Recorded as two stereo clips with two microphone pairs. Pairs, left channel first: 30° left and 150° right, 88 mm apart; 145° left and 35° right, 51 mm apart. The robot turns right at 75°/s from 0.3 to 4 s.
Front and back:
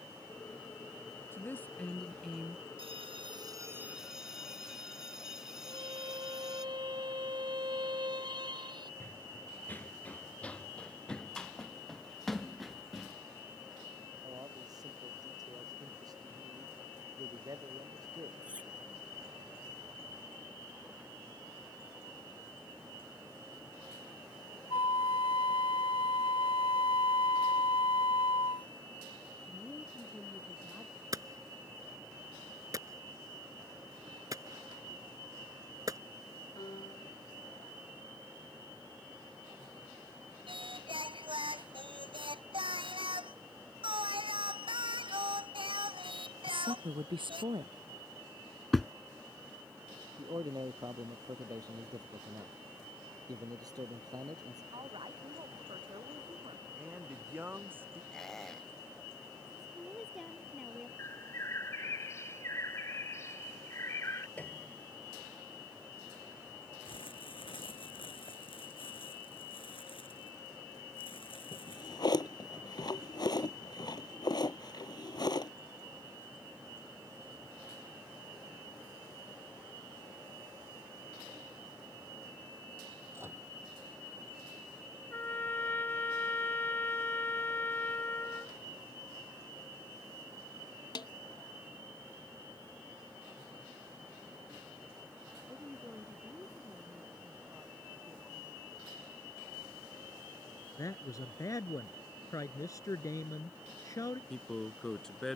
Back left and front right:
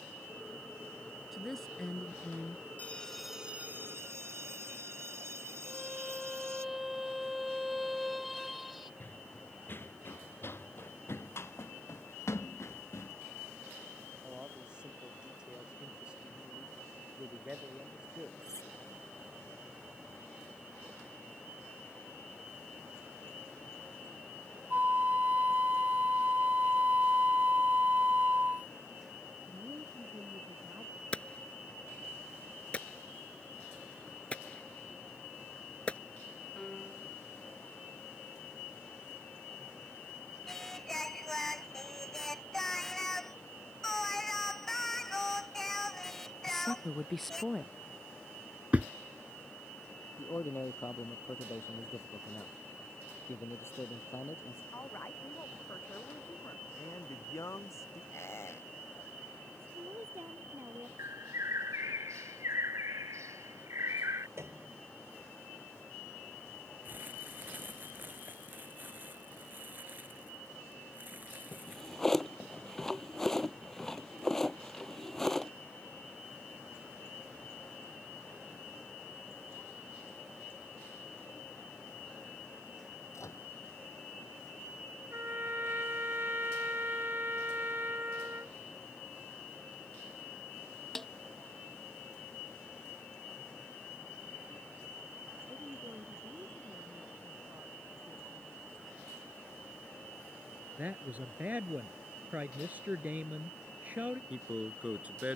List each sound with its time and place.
1.3 s a woman speaking: 45° left; by 2.6 s 145° left
2.8 s a bell: 160° right; by 6.7 s 65° right
5.7 s a violin: 125° right
9.0 s running footsteps: 95° left; by 13.1 s 120° left
14.2 s a man speaking: 105° right
18.4 s cutlery clinking: 135° left
24.7 s a flute: 20° left
29.5 s a woman speaking: 55° right
31.1 s hammering: 165° right
36.6 s a piano: 65° left
40.5 s singing: 130° right
46.4 s a woman speaking: 130° right
48.7 s a thud: 55° right
50.2 s a man speaking: 170° left
54.7 s a woman speaking: straight behind
56.8 s a man speaking: 140° left
58.1 s a squeak: 115° left
59.6 s a woman speaking: 60° right
61.0 s a bird: 30° right
64.4 s a piano: 40° right
66.8 s crumpling: 15° left
71.5 s a drawer: 65° left
83.1 s a microwave: 150° left
85.1 s a trumpet: 25° right
91.0 s a snare drum: 60° left
95.5 s a woman speaking: 75° right
100.8 s a man speaking: 5° left
104.3 s a man speaking: 45° right